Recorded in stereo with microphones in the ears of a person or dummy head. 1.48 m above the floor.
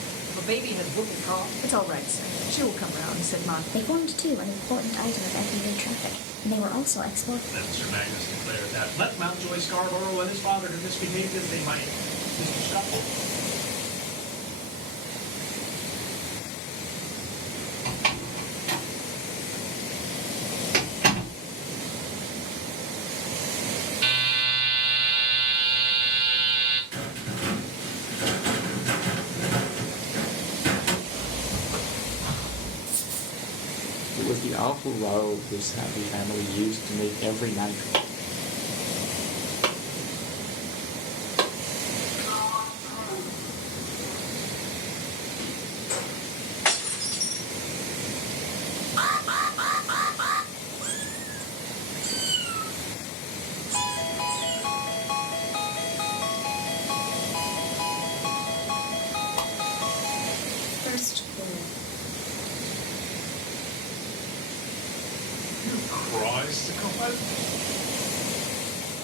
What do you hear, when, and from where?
0.3 s a man speaking: 70° right (ahead or behind), 1.1 m
1.6 s a woman speaking: 55° left (ahead or behind), 0.5 m
3.7 s a woman speaking: 50° left (ahead or behind), 0.6 m
7.5 s a man speaking: 45° right (ahead or behind), 2.0 m
12.9 s a clunk: 15° right (ahead or behind), 0.8 m
17.9 s a door slam: 45° right (ahead or behind), 1.3 m
24.0 s a buzzer: 35° right (ahead or behind), 2 m
26.9 s a rattle: 45° right (ahead or behind), 2.5 m
31.1 s footsteps: 40° right (ahead or behind), 1.9 m; by 32.8 s 50° right (ahead or behind), 2 m
32.9 s a dropped coin: 45° right (ahead or behind), 1.1 m
34.2 s a man speaking: 25° left (ahead or behind), 0.7 m
37.9 s chopping: 20° right (ahead or behind), 1.4 m
42.2 s a sliding door: 50° left (ahead or behind), 0.6 m
46.6 s breaking glass: 10° left (ahead or behind), 1.6 m
49.0 s an alarm: 25° right (ahead or behind), 1.0 m
50.8 s a cat meowing: 50° right (ahead or behind), 2 m
53.7 s a ringtone: 55° left (ahead or behind), 0.5 m
59.4 s a whoosh: 50° left (ahead or behind), 0.8 m
60.7 s a woman speaking: 35° left (ahead or behind), 0.9 m
65.6 s a man speaking: 15° left (ahead or behind), 1.2 m